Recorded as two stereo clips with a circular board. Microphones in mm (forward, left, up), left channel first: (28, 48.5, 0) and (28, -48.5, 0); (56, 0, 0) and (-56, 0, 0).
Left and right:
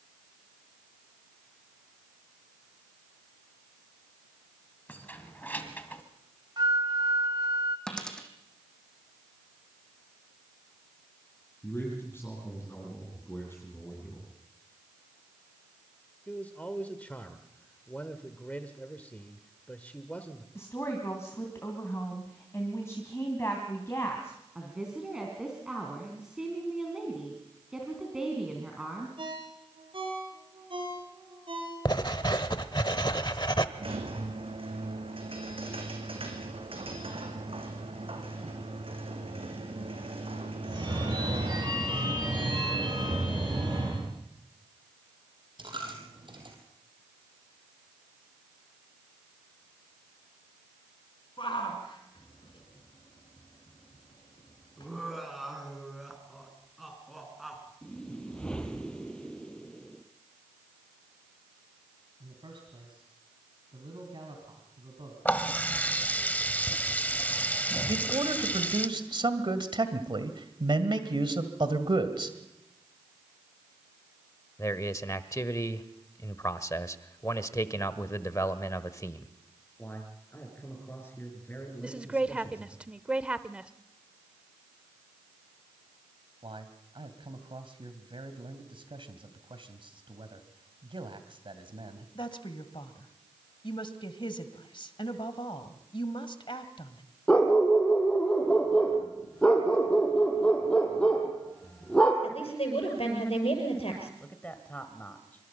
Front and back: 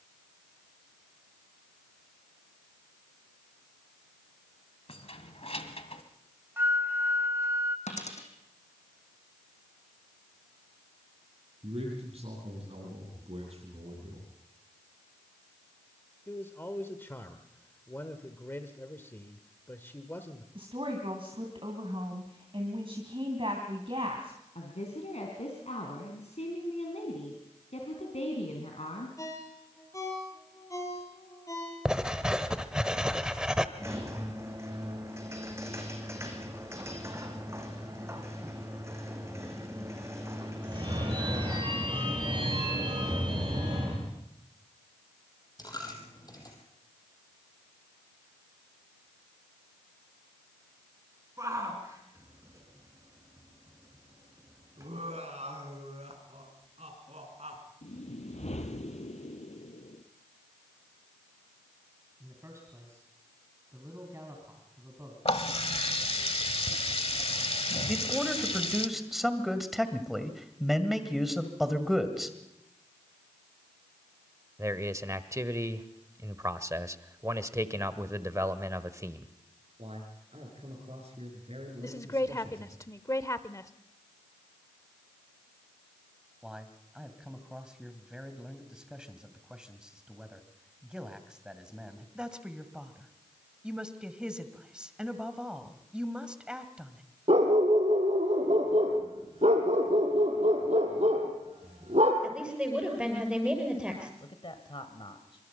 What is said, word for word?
He rated himself on his album Breaks from the Window. She was always a charmer, one of the greatest ever seen, but she wasn't. The story girl slipped over home, and when she came back, we gasped. A visitor at this hour, seemingly a lady, yet with a baby in her arms. In the first place, the little gallipot of a boat. In order to produce some goods technically, men make use of other goods. There is an activity in process. One is taken up with the development of a theme. Why, I have come across here very little. This is great happiness to me, great happiness. Why, I have come across here very learned discussions of the questions as to whether Gilax, that is men. That's for your father. You must get his advice, and above all, you must act on it. At least they would have been had they made it a text. Look at that top notch.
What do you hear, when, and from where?
4.9 s keys jangling: 20° left, 2 m
6.6 s a flute: 115° right, 1.1 m
7.9 s a dropped coin: 10° left, 3 m
11.6 s a man speaking: 155° left, 9 m
16.3 s a man speaking: 40° left, 1.4 m
20.6 s a woman speaking: 150° left, 2.5 m
24.6 s a woman speaking: 5° right, 3.5 m
29.2 s a ringtone: 60° right, 8 m
31.9 s writing: 100° left, 1.0 m
33.8 s a squeak: 115° right, 3.5 m
40.6 s a phone ringing: 130° right, 8.5 m
45.6 s a dropped coin: 55° right, 4 m
51.4 s a shout: 120° left, 4.5 m
54.8 s laughter: straight behind, 4.5 m
57.8 s a whoosh: 10° left, 1.7 m
62.2 s a man speaking: 115° right, 3.5 m
65.2 s a running tap: 20° left, 1.1 m
67.9 s a man speaking: 90° right, 1.9 m
74.6 s a man speaking: 130° left, 1.2 m
79.8 s a man speaking: 160° left, 7 m
81.8 s a woman speaking: 25° right, 0.9 m
86.4 s a man speaking: 95° right, 2.5 m
92.2 s a woman speaking: 100° left, 1.9 m
97.3 s a dog barking: 170° left, 4 m
102.2 s a woman speaking: 100° left, 6.5 m
104.2 s a man speaking: 20° left, 1.6 m